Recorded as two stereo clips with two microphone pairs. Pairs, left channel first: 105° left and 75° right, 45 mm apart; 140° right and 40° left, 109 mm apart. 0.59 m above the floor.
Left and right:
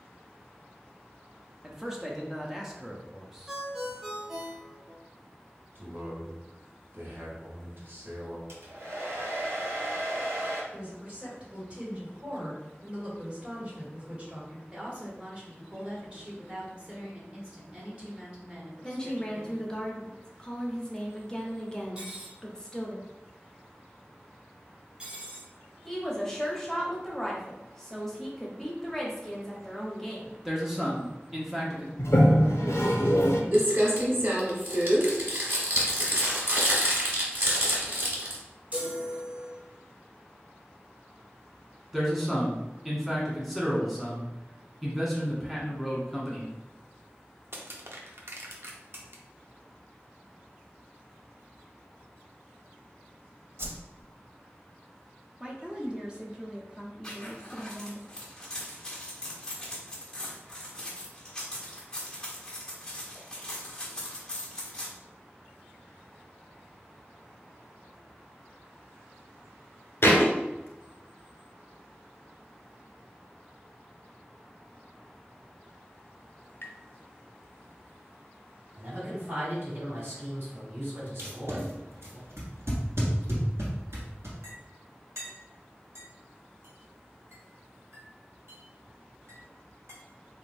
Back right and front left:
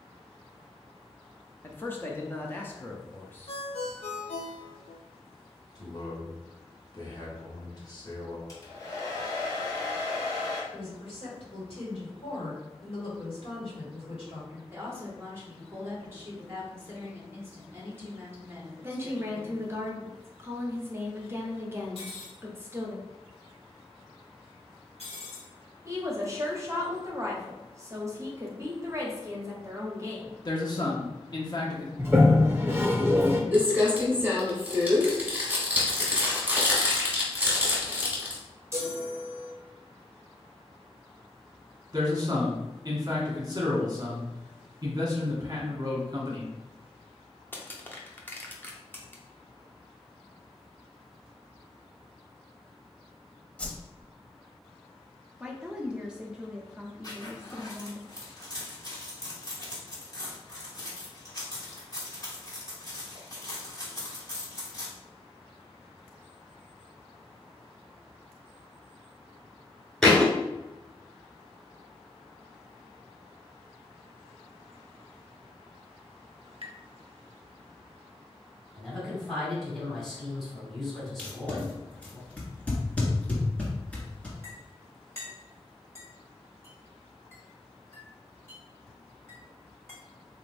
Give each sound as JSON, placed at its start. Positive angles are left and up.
{"t": 1.6, "sound": "a man speaking", "azimuth_deg": -145, "distance_m": 0.6}
{"t": 3.5, "sound": "a ringtone", "azimuth_deg": -160, "distance_m": 0.8}
{"t": 5.8, "sound": "a man speaking", "azimuth_deg": -100, "distance_m": 1.3}
{"t": 8.5, "sound": "a hair dryer", "azimuth_deg": -85, "distance_m": 1.0}
{"t": 10.7, "sound": "a woman speaking", "azimuth_deg": -135, "distance_m": 1.6}
{"t": 14.7, "sound": "a woman speaking", "azimuth_deg": -25, "distance_m": 1.0}
{"t": 18.8, "sound": "a woman speaking", "azimuth_deg": 70, "distance_m": 0.8}
{"t": 21.9, "sound": "cutlery clinking", "azimuth_deg": -145, "distance_m": 1.4}
{"t": 25.9, "sound": "a woman speaking", "azimuth_deg": 40, "distance_m": 0.9}
{"t": 30.4, "sound": "a man speaking", "azimuth_deg": -160, "distance_m": 1.0}
{"t": 32.0, "sound": "a toilet flushing", "azimuth_deg": 110, "distance_m": 0.6}
{"t": 33.5, "sound": "crumpling", "azimuth_deg": -35, "distance_m": 1.3}
{"t": 38.7, "sound": "a chime", "azimuth_deg": -20, "distance_m": 0.9}
{"t": 41.9, "sound": "a man speaking", "azimuth_deg": 10, "distance_m": 1.3}
{"t": 47.5, "sound": "crushing", "azimuth_deg": -75, "distance_m": 0.6}
{"t": 53.6, "sound": "a whoosh", "azimuth_deg": -70, "distance_m": 0.5}
{"t": 55.4, "sound": "a woman speaking", "azimuth_deg": -35, "distance_m": 0.7}
{"t": 57.0, "sound": "a zipper", "azimuth_deg": 175, "distance_m": 1.4}
{"t": 70.0, "sound": "a thud", "azimuth_deg": 135, "distance_m": 1.2}
{"t": 76.6, "sound": "tapping", "azimuth_deg": 80, "distance_m": 0.5}
{"t": 78.8, "sound": "a man speaking", "azimuth_deg": -55, "distance_m": 2.0}
{"t": 81.2, "sound": "tape being pulled", "azimuth_deg": -65, "distance_m": 1.4}
{"t": 84.4, "sound": "a clink", "azimuth_deg": -75, "distance_m": 1.6}